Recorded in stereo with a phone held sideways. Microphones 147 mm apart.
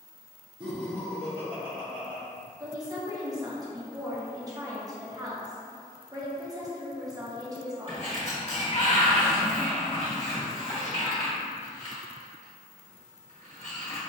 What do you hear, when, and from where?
0.6 s laughter: 50° right (ahead or behind), 1.9 m; by 2.2 s 15° right (ahead or behind), 1.0 m
2.6 s a woman speaking: 25° right (ahead or behind), 0.8 m
7.9 s a sliding door: 50° left (ahead or behind), 1.1 m